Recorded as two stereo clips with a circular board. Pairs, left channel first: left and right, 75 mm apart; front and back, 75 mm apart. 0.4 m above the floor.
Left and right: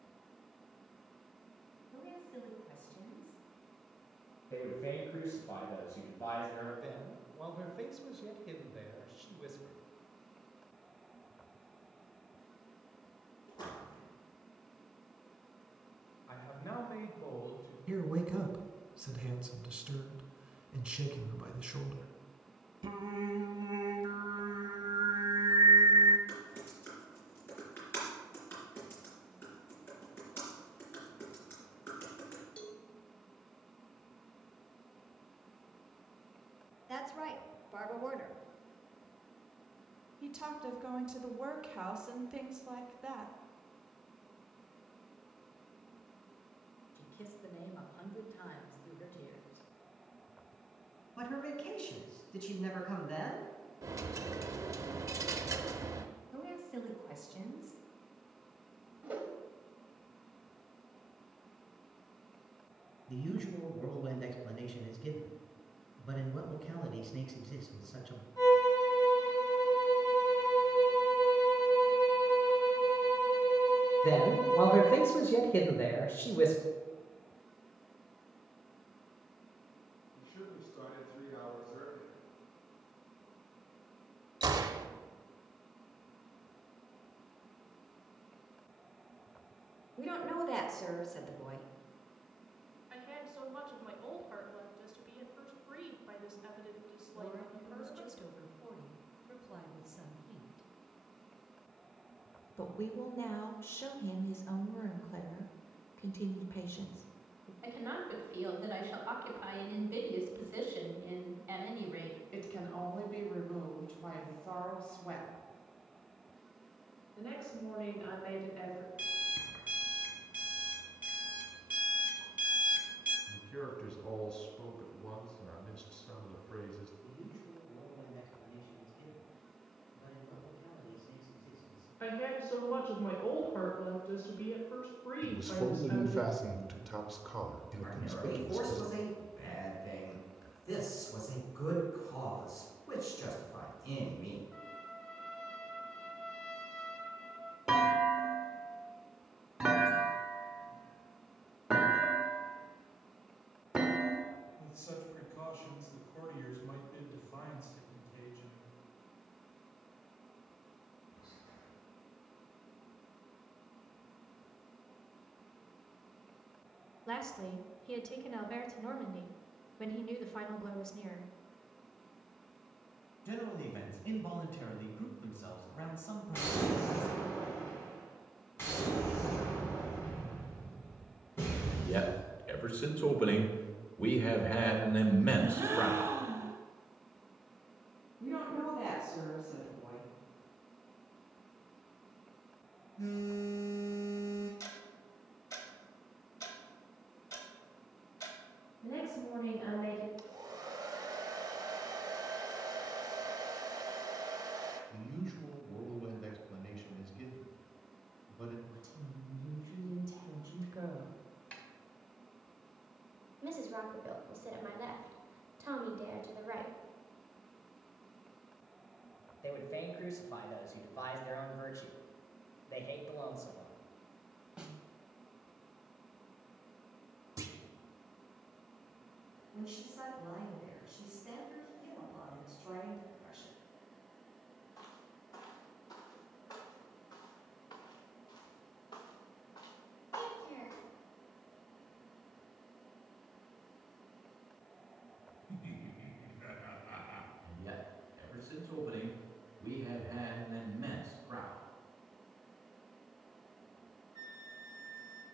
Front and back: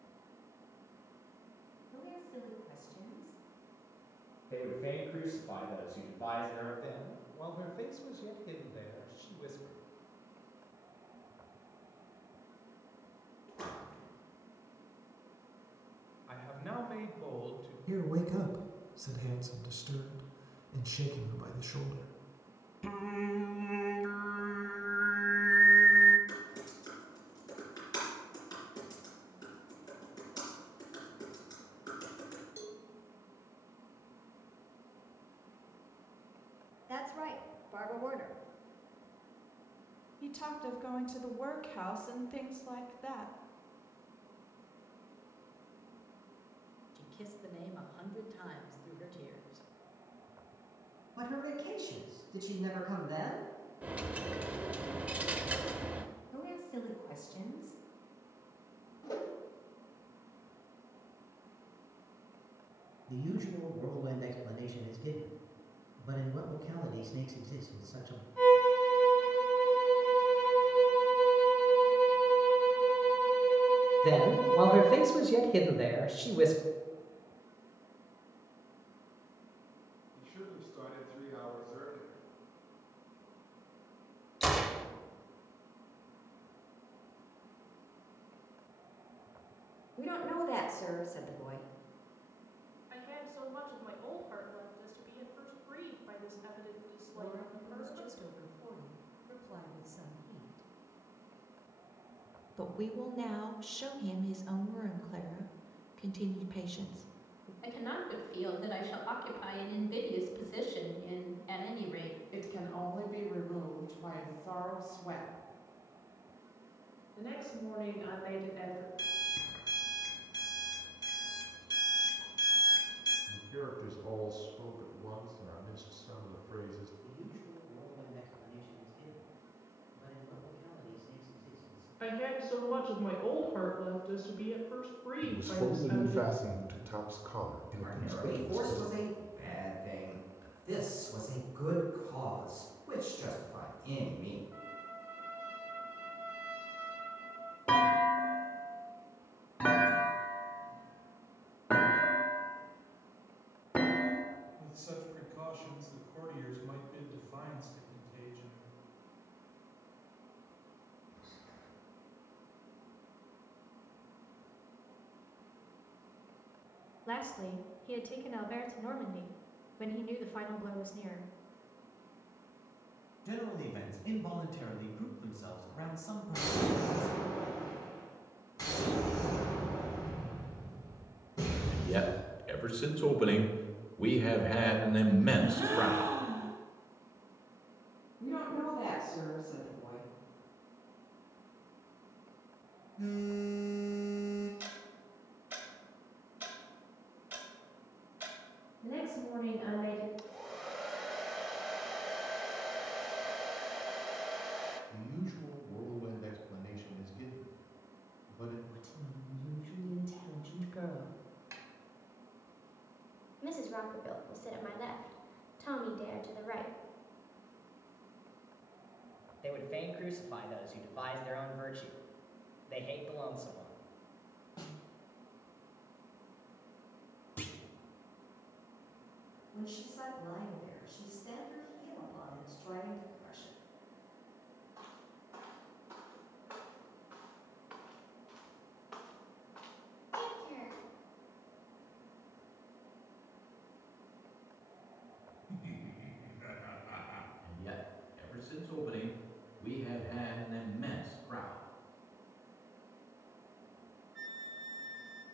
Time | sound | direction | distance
1.9 | a woman speaking | 25° left | 2 m
4.5 | a man speaking | 45° left | 1.7 m
6.8 | a man speaking | 5° right | 1.2 m
13.5 | a splash | 85° left | 4 m
16.3 | a man speaking | 90° left | 1.5 m
17.9 | a man speaking | 170° right | 1.2 m
22.8 | singing | 85° right | 0.6 m
26.3 | typing on a keyboard | 30° left | 3.5 m
32.6 | a cowbell | 155° left | 1.0 m
36.9 | a woman speaking | 175° right | 0.8 m
40.2 | a woman speaking | 40° right | 0.8 m
47.0 | a man speaking | 80° left | 1.2 m
51.2 | a man speaking | 160° left | 2 m
53.8 | a dropped coin | 115° right | 0.5 m
56.3 | a woman speaking | straight ahead | 1.8 m
59.0 | a whoosh | 25° right | 1.0 m
63.1 | a man speaking | 170° left | 2 m
68.4 | a violin | 75° left | 2.5 m
74.0 | a man speaking | 95° left | 0.8 m
80.2 | a man speaking | 100° left | 3 m
84.4 | a gunshot | 90° right | 0.6 m
90.0 | a woman speaking | 5° left | 1.2 m
92.9 | a woman speaking | 165° right | 1.3 m
97.1 | a woman speaking | 170° right | 1.2 m
102.6 | a woman speaking | 90° left | 1.1 m
107.6 | a woman speaking | 35° right | 2 m
112.3 | a woman speaking | 20° left | 2.5 m
117.2 | a woman speaking | 10° left | 3.5 m
119.0 | an alarm clock | 25° right | 1.7 m
123.3 | a man speaking | 165° left | 2 m
127.0 | a man speaking | 75° left | 4 m
132.0 | a woman speaking | 60° left | 1.1 m
135.2 | a man speaking | 175° right | 1.1 m
137.8 | a man speaking | 125° left | 3.5 m
144.5 | a trumpet | 165° left | 1.0 m
147.7 | a clunk | 25° right | 1.2 m
154.6 | a man speaking | 125° left | 1.7 m
161.1 | whispering | 85° left | 3 m
167.1 | a woman speaking | 20° left | 0.9 m
173.2 | a man speaking | 35° left | 2 m
176.3 | an explosion | 35° left | 3 m
181.7 | a man speaking | 65° left | 1.1 m
185.4 | a gasp | 135° right | 0.8 m
188.2 | a woman speaking | 5° right | 3 m
193.0 | a phone buzzing | 45° left | 2.5 m
194.6 | ticking | 120° left | 1.3 m
198.8 | a woman speaking | 50° left | 3 m
200.2 | a hair dryer | 85° right | 1.0 m
204.9 | a man speaking | 5° left | 2.0 m
208.7 | a woman speaking | 60° right | 1.5 m
211.5 | a snare drum | 155° left | 1.1 m
213.4 | a woman speaking | 60° right | 1.6 m
219.4 | a man speaking | 70° left | 1.4 m
224.6 | a snare drum | 15° right | 1.2 m
227.4 | a clunk | 60° right | 0.9 m
229.5 | a woman speaking | 10° right | 3 m
234.8 | footsteps | 130° left | 3.5 m
240.1 | a child speaking | 45° left | 1.3 m
245.5 | laughter | 30° left | 2 m
247.4 | a man speaking | 45° right | 2.5 m
254.2 | a flute | 90° left | 1.1 m